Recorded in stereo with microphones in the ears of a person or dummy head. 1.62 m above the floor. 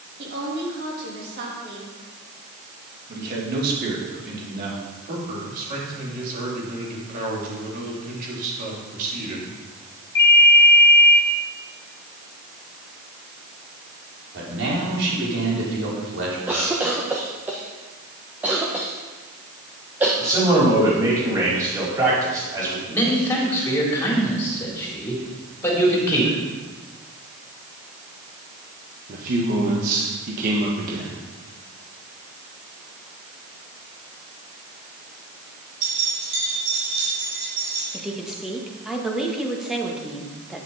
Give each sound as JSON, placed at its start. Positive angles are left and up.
{"t": 0.2, "sound": "a woman speaking", "side_deg": -60, "distance_m": 3.5}
{"t": 3.1, "sound": "a man speaking", "side_deg": -50, "distance_m": 3.0}
{"t": 5.1, "sound": "a man speaking", "side_deg": -50, "distance_m": 3.5}
{"t": 10.2, "sound": "a ringtone", "side_deg": 20, "distance_m": 3.0}
{"t": 14.3, "sound": "a man speaking", "side_deg": -70, "distance_m": 4.0}
{"t": 16.5, "sound": "a cough", "side_deg": -15, "distance_m": 1.0}
{"t": 20.2, "sound": "a man speaking", "side_deg": -20, "distance_m": 4.5}
{"t": 22.9, "sound": "a man speaking", "side_deg": 15, "distance_m": 4.0}
{"t": 29.1, "sound": "a man speaking", "side_deg": -50, "distance_m": 1.5}
{"t": 35.8, "sound": "keys jangling", "side_deg": -75, "distance_m": 4.5}
{"t": 37.9, "sound": "a woman speaking", "side_deg": -5, "distance_m": 1.7}